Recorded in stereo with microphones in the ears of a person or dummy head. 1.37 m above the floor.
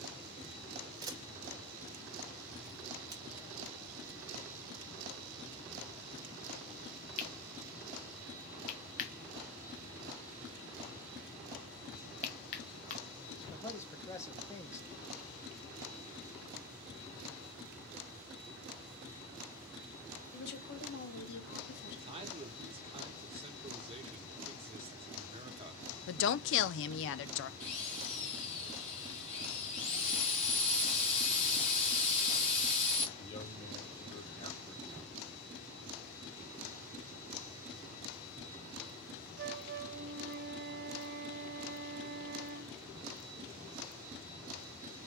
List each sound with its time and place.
1.0 s a camera shutter: 20° right (ahead or behind), 1.4 m
7.2 s cutlery clinking: 30° left (ahead or behind), 0.5 m
13.5 s a man speaking: 15° left (ahead or behind), 1.2 m
20.3 s a woman speaking: 60° left (ahead or behind), 1.8 m
22.1 s a man speaking: 25° right (ahead or behind), 0.9 m
26.1 s a woman speaking: 65° left (ahead or behind), 0.5 m
27.6 s a drill: 35° left (ahead or behind), 2 m
33.2 s a man speaking: 25° left (ahead or behind), 1.7 m
39.4 s a flute: 60° right (ahead or behind), 0.7 m